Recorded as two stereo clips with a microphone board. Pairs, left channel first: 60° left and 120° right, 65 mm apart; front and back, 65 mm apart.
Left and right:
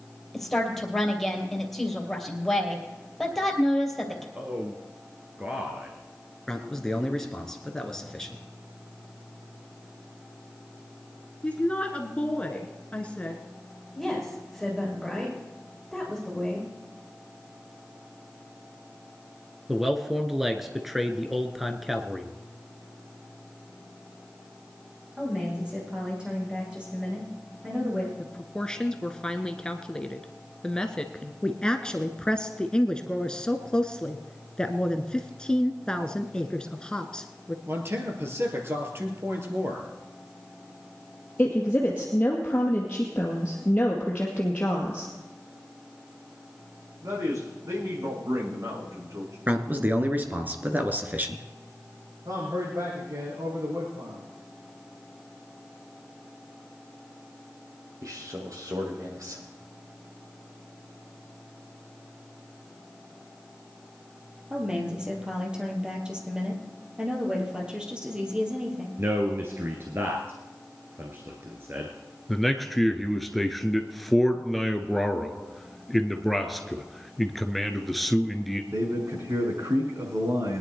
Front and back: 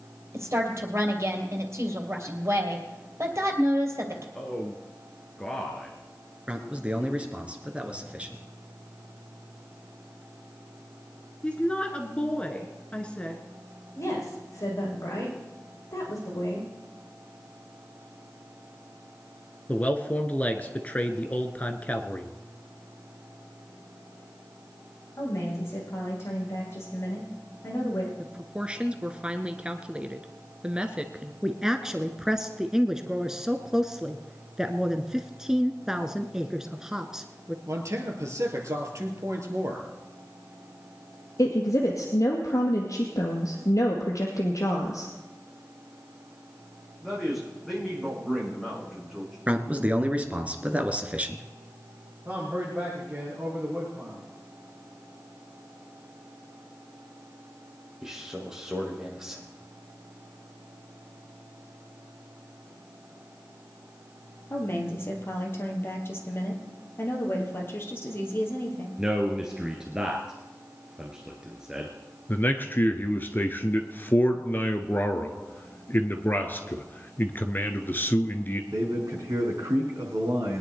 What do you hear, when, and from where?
0.3 s a woman speaking: 145° left, 3 m
4.3 s a man speaking: 70° right, 2 m
6.5 s a man speaking: 135° left, 1.9 m
11.4 s a woman speaking: 35° left, 1.7 m
13.9 s a woman speaking: 30° right, 7.5 m
19.7 s a man speaking: 35° right, 1.3 m
25.2 s a woman speaking: 45° right, 6.5 m
28.2 s a woman speaking: 125° left, 1.2 m
31.4 s a woman speaking: 115° left, 1.1 m
37.7 s a man speaking: 160° right, 3 m
41.4 s a woman speaking: straight ahead, 2 m
47.0 s a man speaking: 90° right, 6.5 m
49.5 s a man speaking: 135° right, 1.5 m
52.2 s a man speaking: 115° right, 6.5 m
58.0 s a man speaking: 95° right, 4.5 m
64.5 s a woman speaking: 45° right, 3.5 m
69.0 s a man speaking: 105° right, 1.7 m
72.3 s a man speaking: 30° right, 1.3 m
78.7 s a man speaking: 150° right, 6.5 m